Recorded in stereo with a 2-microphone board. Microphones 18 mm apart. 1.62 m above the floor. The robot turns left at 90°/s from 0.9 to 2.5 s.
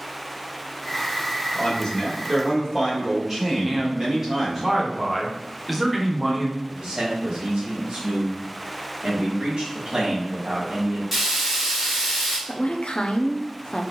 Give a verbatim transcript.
On his neck, there hung a fine gold chain, and many times. By the by, is there any money in... The descent was easy and smooth, and we reached the plain without any... But what a kind, clever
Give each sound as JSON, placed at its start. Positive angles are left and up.
{"t": 1.6, "sound": "a man speaking", "azimuth_deg": 60, "distance_m": 2.5}
{"t": 3.6, "sound": "a man speaking", "side_deg": 0, "distance_m": 1.0}
{"t": 6.7, "sound": "a man speaking", "side_deg": -75, "distance_m": 2.0}
{"t": 11.1, "sound": "frying", "side_deg": -25, "distance_m": 2.0}
{"t": 12.5, "sound": "a woman speaking", "side_deg": 70, "distance_m": 0.6}